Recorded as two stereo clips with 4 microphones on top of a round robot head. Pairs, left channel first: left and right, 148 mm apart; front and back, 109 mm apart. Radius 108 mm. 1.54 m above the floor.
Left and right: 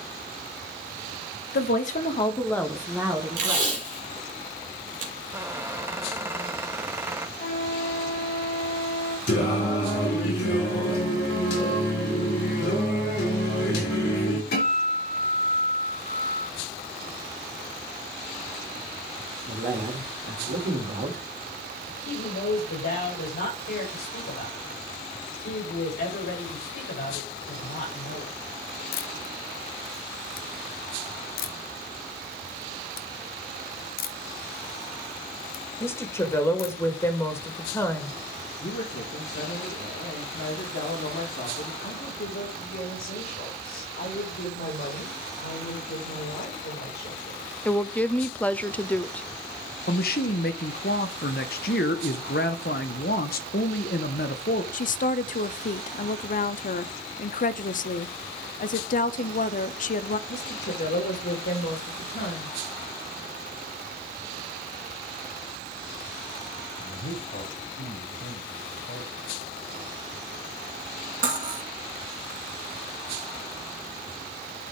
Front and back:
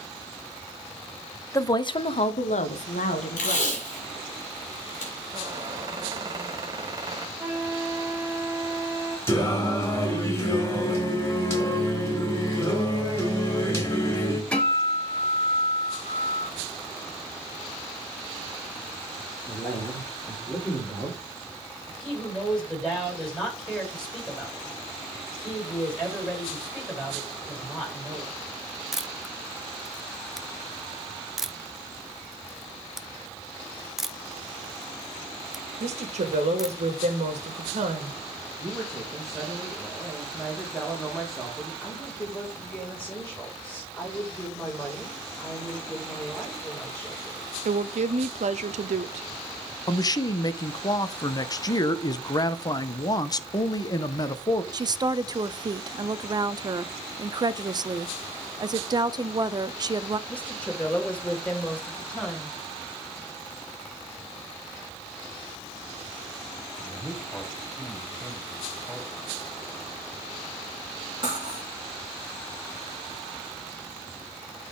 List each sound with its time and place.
1.5 s a woman speaking: 60° left, 1.0 m; by 3.7 s 25° right, 1.6 m
3.4 s tape being pulled: 40° right, 2.0 m
5.3 s a squeak: 150° right, 0.6 m
7.4 s a flute: 110° left, 3 m
9.3 s singing: 65° left, 5 m
14.5 s a guitar: 80° left, 6.5 m
19.5 s a man speaking: 80° right, 3 m
22.0 s a man speaking: 85° left, 7.5 m
28.9 s a camera shutter: 95° left, 0.6 m
35.8 s a woman speaking: 160° left, 1.7 m
38.6 s a man speaking: 90° left, 3 m
41.8 s a woman speaking: 70° left, 5.5 m
47.6 s a woman speaking: 170° left, 0.6 m
49.9 s a man speaking: 50° left, 0.7 m
54.7 s a woman speaking: 125° left, 0.6 m
60.3 s a woman speaking: 80° left, 3.5 m
66.8 s a man speaking: 80° left, 7.5 m
71.2 s cutlery clinking: 115° right, 3 m